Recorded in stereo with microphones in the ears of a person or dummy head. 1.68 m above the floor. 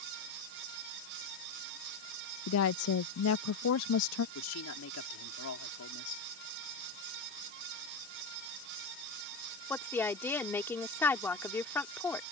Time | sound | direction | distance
2.5 | a woman speaking | 80° left | ?
4.3 | a man speaking | 85° left | ?
9.7 | a woman speaking | 10° left (ahead or behind) | ?